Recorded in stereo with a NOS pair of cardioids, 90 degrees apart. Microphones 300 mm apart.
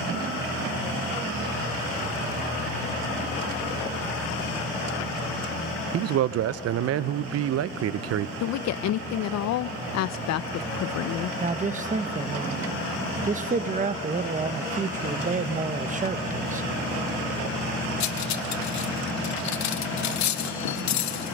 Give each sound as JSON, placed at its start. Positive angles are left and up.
{"t": 5.9, "sound": "a man speaking", "azimuth_deg": -55, "distance_m": 0.6}
{"t": 8.4, "sound": "a woman speaking", "azimuth_deg": 60, "distance_m": 0.5}
{"t": 11.4, "sound": "a man speaking", "azimuth_deg": -25, "distance_m": 1.1}
{"t": 18.0, "sound": "cutlery clinking", "azimuth_deg": 70, "distance_m": 1.1}